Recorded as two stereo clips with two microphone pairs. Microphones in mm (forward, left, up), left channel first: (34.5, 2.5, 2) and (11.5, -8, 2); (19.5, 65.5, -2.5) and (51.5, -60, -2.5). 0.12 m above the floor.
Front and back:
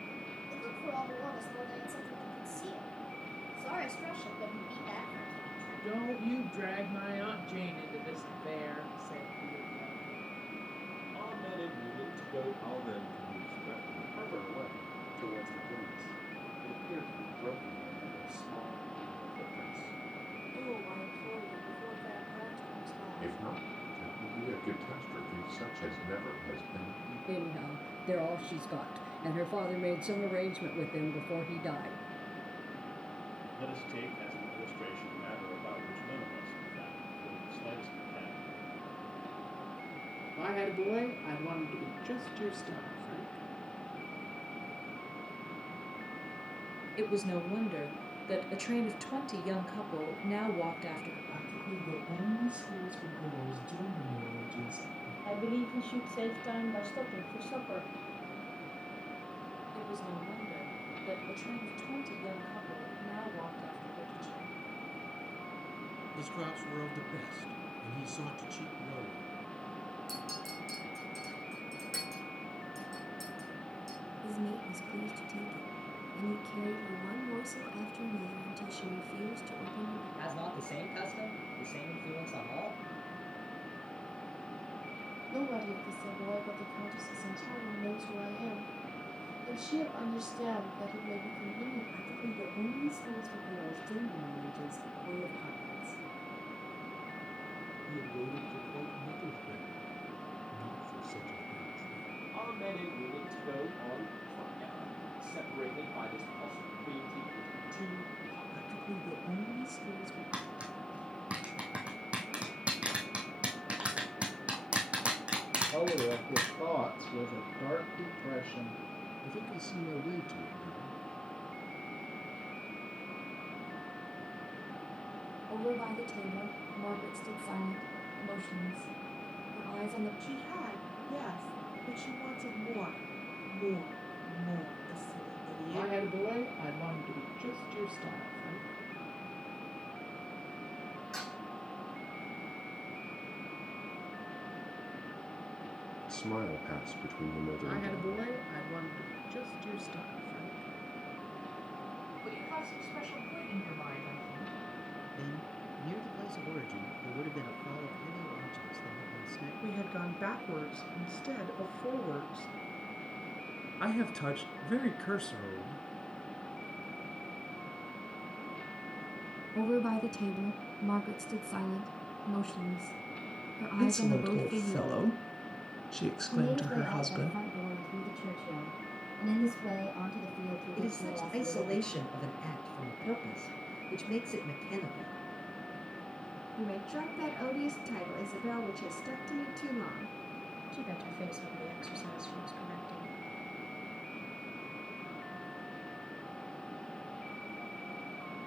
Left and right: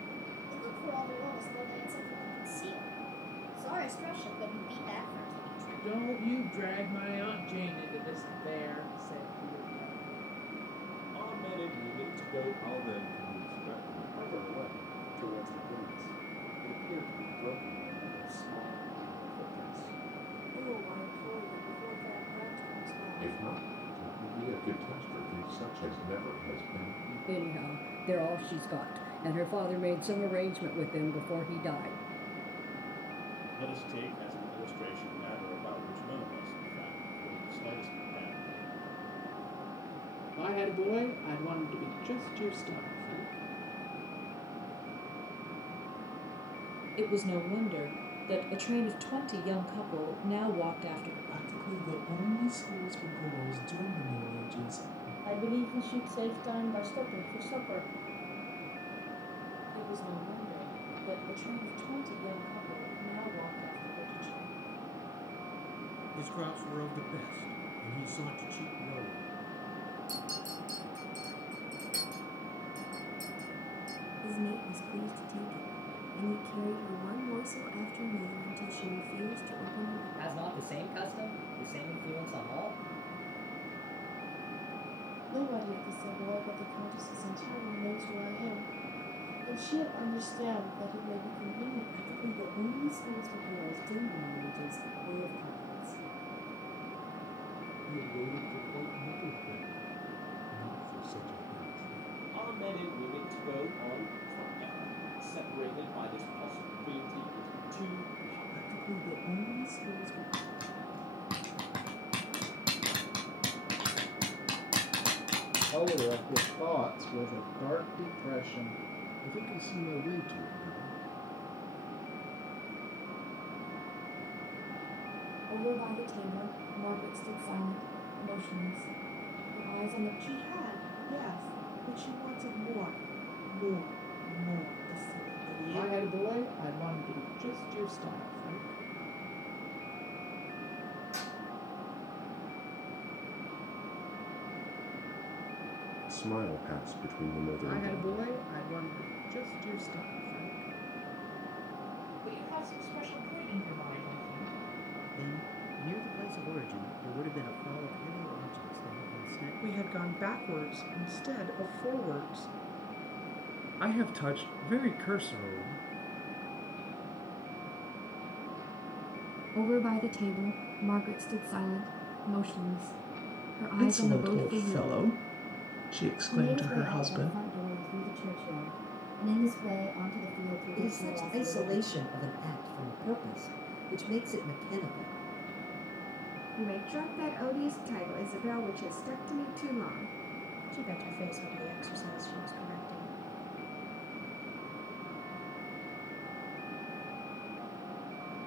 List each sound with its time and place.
0.5 s a woman speaking: 65° right, 6 m; by 5.7 s 45° left, 3.5 m
5.8 s a woman speaking: 155° left, 1.6 m
11.1 s a man speaking: 165° left, 2.5 m
12.6 s a man speaking: 70° left, 1.6 m
14.2 s a man speaking: 100° right, 6.5 m
20.5 s a woman speaking: 70° right, 5.5 m
23.2 s a man speaking: 55° right, 5 m
27.3 s a woman speaking: 150° right, 1.6 m
33.6 s a man speaking: 50° left, 2.5 m
40.4 s a woman speaking: 95° left, 1.9 m
47.0 s a woman speaking: 55° right, 2.0 m
51.3 s a woman speaking: 165° right, 4 m
55.2 s a woman speaking: 20° right, 2.5 m
59.7 s a woman speaking: 70° right, 5.5 m
66.2 s a man speaking: 155° left, 1.3 m
70.1 s a clink: 60° right, 4.5 m
74.2 s a woman speaking: 115° left, 1.3 m
80.2 s a man speaking: straight ahead, 2 m
85.3 s a woman speaking: 90° right, 4 m
91.9 s a woman speaking: 95° right, 5.5 m
97.9 s a man speaking: 95° left, 2.0 m
102.3 s a man speaking: 110° right, 4.5 m
108.5 s a woman speaking: 95° left, 1.1 m
110.3 s tapping: 125° right, 2.5 m
115.5 s a woman speaking: 50° left, 2 m
119.2 s a man speaking: 35° left, 1.5 m
125.5 s a woman speaking: 55° right, 4.5 m
130.2 s a woman speaking: 60° right, 4.5 m
135.7 s a woman speaking: 135° right, 3 m
141.1 s dishes clattering: 50° right, 3.5 m
146.1 s a man speaking: 50° left, 1.2 m
147.6 s a woman speaking: 150° left, 1.3 m
152.2 s a woman speaking: 100° right, 7 m
155.2 s a man speaking: 45° left, 1.2 m
159.6 s a woman speaking: 20° left, 1.7 m
163.8 s a man speaking: 5° right, 1.3 m
169.6 s a woman speaking: 15° right, 1.1 m
173.8 s a woman speaking: 5° right, 1.4 m
176.3 s a woman speaking: 100° right, 5.5 m
180.8 s a man speaking: 25° right, 2.5 m
186.6 s a woman speaking: 20° right, 1.3 m
190.7 s a woman speaking: 165° left, 1.8 m